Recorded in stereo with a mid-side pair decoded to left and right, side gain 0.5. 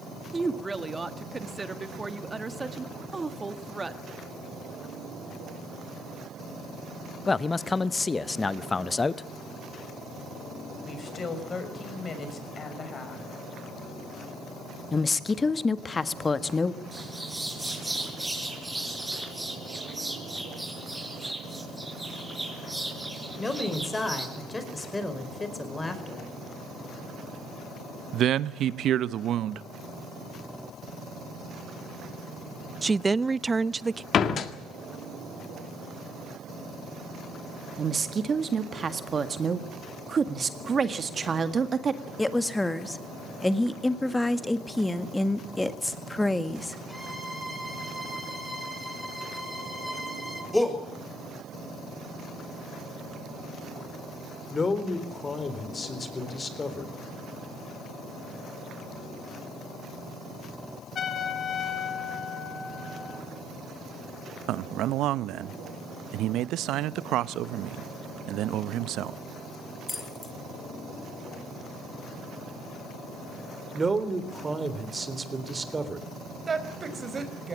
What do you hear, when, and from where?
0.3 s a woman speaking: 20° right, 1.7 m
7.3 s a man speaking: 25° left, 0.8 m
10.8 s a woman speaking: 40° left, 6.5 m
14.9 s a woman speaking: 30° left, 1.4 m
16.9 s a bird: 5° right, 6.5 m
23.4 s a woman speaking: 20° left, 5 m
28.1 s a man speaking: 60° right, 0.9 m
32.8 s a woman speaking: 20° right, 0.5 m
34.1 s a door slam: 50° left, 1.9 m
37.8 s a woman speaking: 35° right, 1.8 m
42.2 s a woman speaking: 15° left, 1.8 m
46.9 s a violin: 5° left, 9 m
50.5 s a shout: 10° left, 5.5 m
54.5 s a man speaking: 30° left, 4 m
61.0 s a trumpet: 50° left, 4 m
64.5 s a man speaking: 70° right, 0.6 m
69.9 s keys jangling: 20° left, 2.5 m
73.7 s a man speaking: 25° right, 3.5 m
76.5 s a woman speaking: 30° right, 4.5 m